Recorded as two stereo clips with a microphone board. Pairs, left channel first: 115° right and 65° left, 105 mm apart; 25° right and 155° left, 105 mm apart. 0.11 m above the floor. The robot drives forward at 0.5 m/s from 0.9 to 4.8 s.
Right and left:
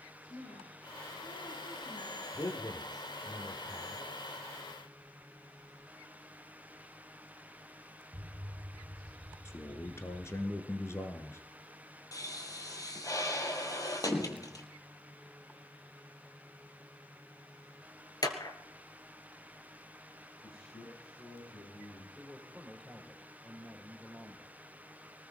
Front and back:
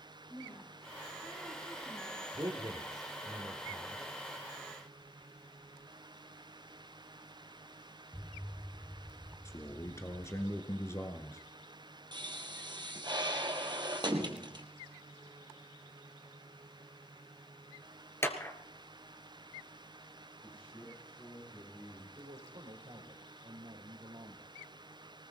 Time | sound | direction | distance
0.3 | a woman speaking | 80° right | 8 m
2.3 | a man speaking | 155° right | 3 m
8.1 | an explosion | 65° left | 0.6 m
9.4 | a man speaking | 65° right | 1.4 m
12.1 | a pop | 165° right | 1.8 m
18.2 | a clap | 80° right | 1.4 m
20.4 | a man speaking | 95° right | 8.5 m
22.1 | a man speaking | 165° left | 4 m